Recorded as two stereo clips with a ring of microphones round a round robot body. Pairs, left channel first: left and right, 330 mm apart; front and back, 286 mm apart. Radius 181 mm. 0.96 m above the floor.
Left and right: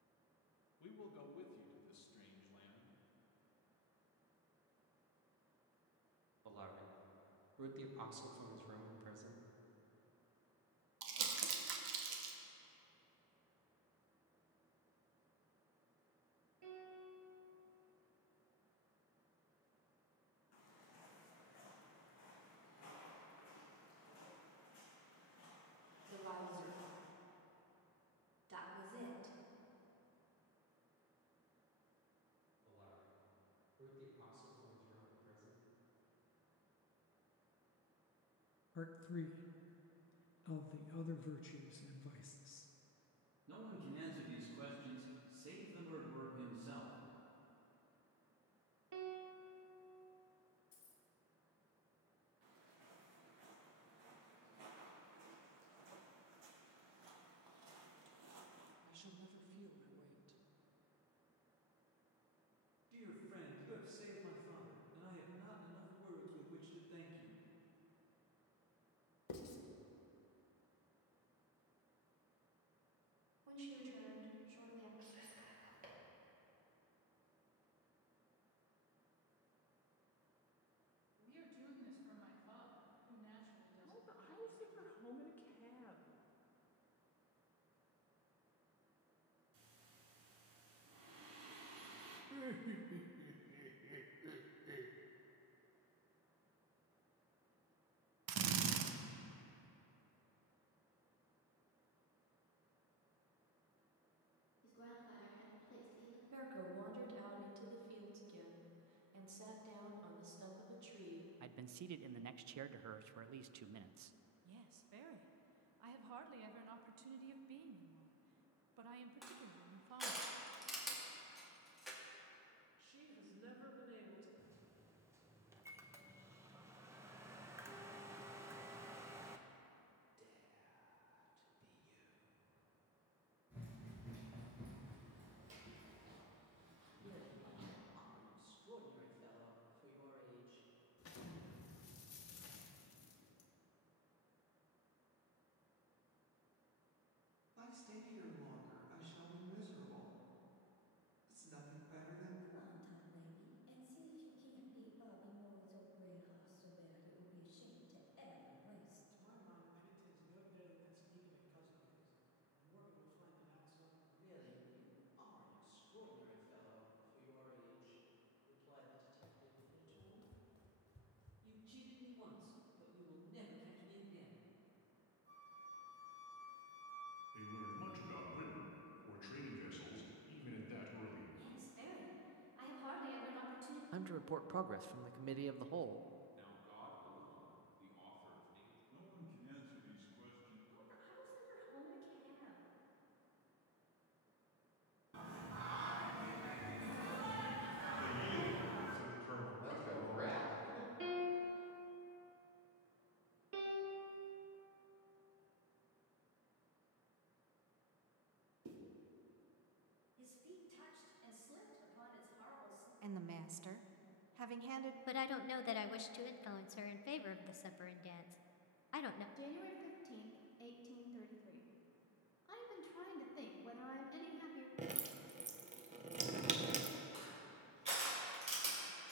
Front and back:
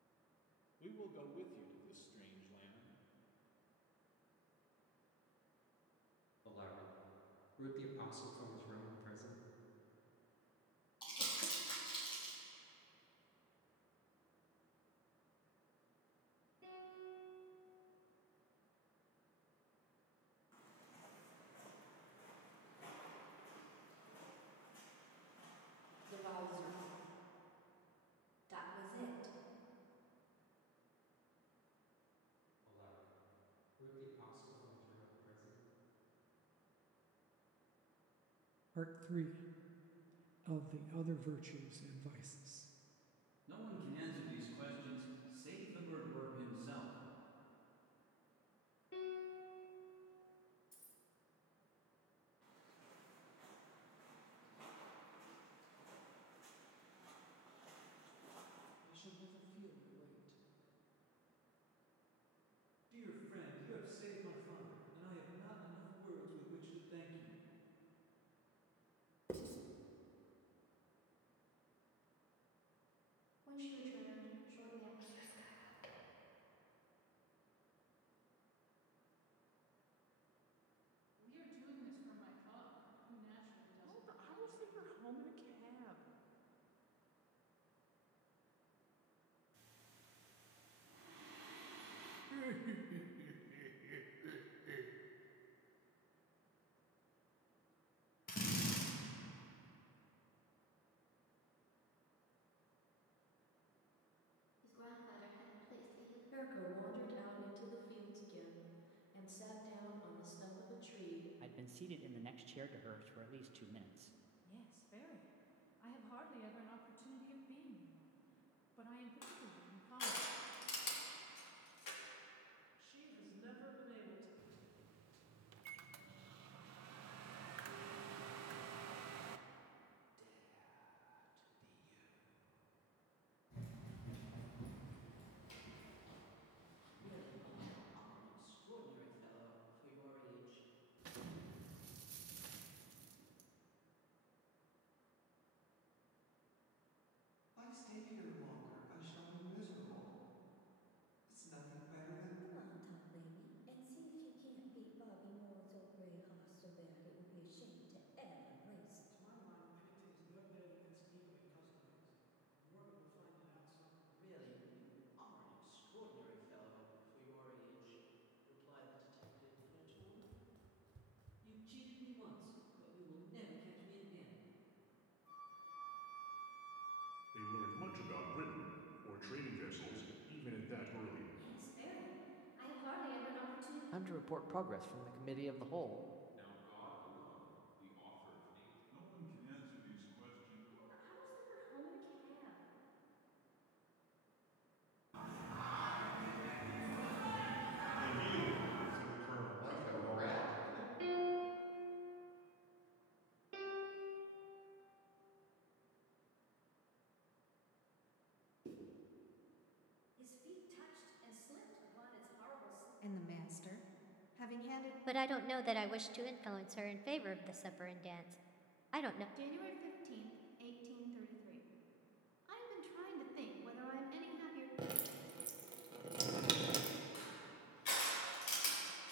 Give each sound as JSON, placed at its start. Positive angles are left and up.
{"t": 0.8, "sound": "a man speaking", "azimuth_deg": 60, "distance_m": 1.4}
{"t": 6.5, "sound": "a man speaking", "azimuth_deg": -60, "distance_m": 1.4}
{"t": 11.0, "sound": "crumpling", "azimuth_deg": -75, "distance_m": 1.2}
{"t": 16.6, "sound": "a piano", "azimuth_deg": -100, "distance_m": 3.5}
{"t": 20.5, "sound": "footsteps", "azimuth_deg": 75, "distance_m": 3.0}
{"t": 26.1, "sound": "a woman speaking", "azimuth_deg": -140, "distance_m": 3.0}
{"t": 32.6, "sound": "a man speaking", "azimuth_deg": -25, "distance_m": 4.0}
{"t": 38.8, "sound": "a man speaking", "azimuth_deg": 125, "distance_m": 0.7}
{"t": 43.5, "sound": "a man speaking", "azimuth_deg": -135, "distance_m": 1.9}
{"t": 48.9, "sound": "a piano", "azimuth_deg": -60, "distance_m": 1.0}
{"t": 50.7, "sound": "keys jangling", "azimuth_deg": 60, "distance_m": 2.5}
{"t": 52.4, "sound": "footsteps", "azimuth_deg": -90, "distance_m": 4.5}
{"t": 58.9, "sound": "a woman speaking", "azimuth_deg": -75, "distance_m": 1.4}
{"t": 62.9, "sound": "a man speaking", "azimuth_deg": -125, "distance_m": 2.0}
{"t": 69.3, "sound": "writing", "azimuth_deg": 80, "distance_m": 1.1}
{"t": 73.5, "sound": "a woman speaking", "azimuth_deg": -80, "distance_m": 3.0}
{"t": 75.0, "sound": "whispering", "azimuth_deg": -25, "distance_m": 3.0}
{"t": 81.2, "sound": "a woman speaking", "azimuth_deg": -125, "distance_m": 4.0}
{"t": 83.8, "sound": "a woman speaking", "azimuth_deg": 175, "distance_m": 1.3}
{"t": 89.5, "sound": "breathing", "azimuth_deg": -120, "distance_m": 2.0}
{"t": 92.3, "sound": "laughter", "azimuth_deg": -165, "distance_m": 0.7}
{"t": 98.3, "sound": "a drill", "azimuth_deg": -65, "distance_m": 0.7}
{"t": 104.6, "sound": "a woman speaking", "azimuth_deg": 35, "distance_m": 2.0}
{"t": 106.3, "sound": "a woman speaking", "azimuth_deg": -55, "distance_m": 2.0}
{"t": 111.4, "sound": "a man speaking", "azimuth_deg": -115, "distance_m": 0.5}
{"t": 114.5, "sound": "a woman speaking", "azimuth_deg": -85, "distance_m": 0.7}
{"t": 119.2, "sound": "crushing", "azimuth_deg": 0, "distance_m": 1.8}
{"t": 122.8, "sound": "a woman speaking", "azimuth_deg": -135, "distance_m": 2.0}
{"t": 124.4, "sound": "a microwave", "azimuth_deg": -170, "distance_m": 0.7}
{"t": 130.2, "sound": "whispering", "azimuth_deg": -150, "distance_m": 3.5}
{"t": 133.5, "sound": "running footsteps", "azimuth_deg": -5, "distance_m": 3.5}
{"t": 136.8, "sound": "a woman speaking", "azimuth_deg": -15, "distance_m": 3.0}
{"t": 141.0, "sound": "an explosion", "azimuth_deg": 140, "distance_m": 1.1}
{"t": 147.6, "sound": "a woman speaking", "azimuth_deg": -30, "distance_m": 3.5}
{"t": 152.4, "sound": "a woman speaking", "azimuth_deg": 60, "distance_m": 3.5}
{"t": 159.1, "sound": "a man speaking", "azimuth_deg": -40, "distance_m": 3.5}
{"t": 164.0, "sound": "a woman speaking", "azimuth_deg": 30, "distance_m": 4.0}
{"t": 169.2, "sound": "running footsteps", "azimuth_deg": 105, "distance_m": 1.8}
{"t": 171.4, "sound": "a man speaking", "azimuth_deg": -110, "distance_m": 2.5}
{"t": 175.2, "sound": "a flute", "azimuth_deg": 20, "distance_m": 4.0}
{"t": 177.3, "sound": "a man speaking", "azimuth_deg": 80, "distance_m": 1.9}
{"t": 181.3, "sound": "a woman speaking", "azimuth_deg": -65, "distance_m": 3.0}
{"t": 183.9, "sound": "a man speaking", "azimuth_deg": -95, "distance_m": 0.5}
{"t": 186.3, "sound": "a man speaking", "azimuth_deg": -45, "distance_m": 2.5}
{"t": 188.9, "sound": "a man speaking", "azimuth_deg": -150, "distance_m": 1.9}
{"t": 190.7, "sound": "a woman speaking", "azimuth_deg": -105, "distance_m": 4.5}
{"t": 195.1, "sound": "singing", "azimuth_deg": -140, "distance_m": 1.4}
{"t": 198.0, "sound": "a man speaking", "azimuth_deg": 45, "distance_m": 3.5}
{"t": 199.6, "sound": "a man speaking", "azimuth_deg": 5, "distance_m": 3.5}
{"t": 201.0, "sound": "a piano", "azimuth_deg": -140, "distance_m": 2.0}
{"t": 203.5, "sound": "a piano", "azimuth_deg": -130, "distance_m": 1.5}
{"t": 208.7, "sound": "a zipper", "azimuth_deg": -125, "distance_m": 2.0}
{"t": 210.2, "sound": "a woman speaking", "azimuth_deg": -130, "distance_m": 2.0}
{"t": 213.0, "sound": "a woman speaking", "azimuth_deg": -55, "distance_m": 0.6}
{"t": 215.1, "sound": "a woman speaking", "azimuth_deg": 95, "distance_m": 0.6}
{"t": 219.4, "sound": "a woman speaking", "azimuth_deg": 170, "distance_m": 1.5}
{"t": 224.8, "sound": "dripping", "azimuth_deg": -125, "distance_m": 0.9}
{"t": 227.1, "sound": "crushing", "azimuth_deg": -20, "distance_m": 3.0}